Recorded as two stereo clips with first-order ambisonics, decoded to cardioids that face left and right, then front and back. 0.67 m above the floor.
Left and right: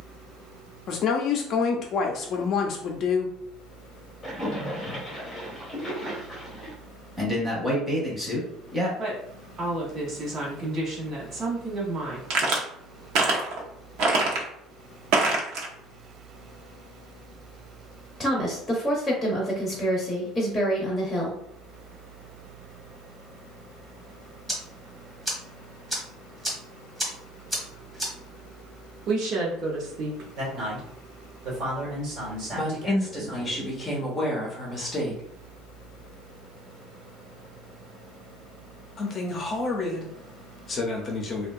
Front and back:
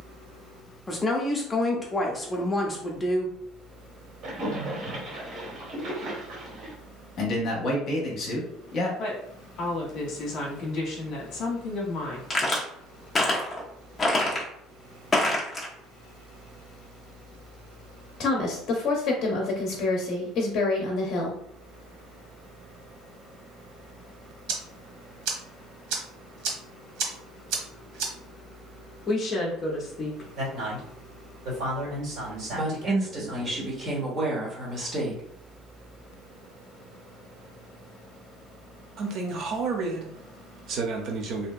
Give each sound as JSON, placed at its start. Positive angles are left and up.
{"t": 0.9, "sound": "a woman speaking", "azimuth_deg": 70, "distance_m": 0.6}
{"t": 4.2, "sound": "a splash", "azimuth_deg": 170, "distance_m": 1.3}
{"t": 7.2, "sound": "a man speaking", "azimuth_deg": -15, "distance_m": 1.1}
{"t": 9.0, "sound": "a woman speaking", "azimuth_deg": -35, "distance_m": 1.1}
{"t": 12.3, "sound": "a crack", "azimuth_deg": -75, "distance_m": 0.8}
{"t": 18.2, "sound": "a woman speaking", "azimuth_deg": 10, "distance_m": 0.8}
{"t": 24.5, "sound": "ticking", "azimuth_deg": -170, "distance_m": 1.0}
{"t": 29.1, "sound": "a woman speaking", "azimuth_deg": -60, "distance_m": 0.9}
{"t": 30.4, "sound": "a man speaking", "azimuth_deg": -130, "distance_m": 1.9}
{"t": 32.5, "sound": "a woman speaking", "azimuth_deg": 145, "distance_m": 0.9}
{"t": 39.0, "sound": "a man speaking", "azimuth_deg": 150, "distance_m": 0.7}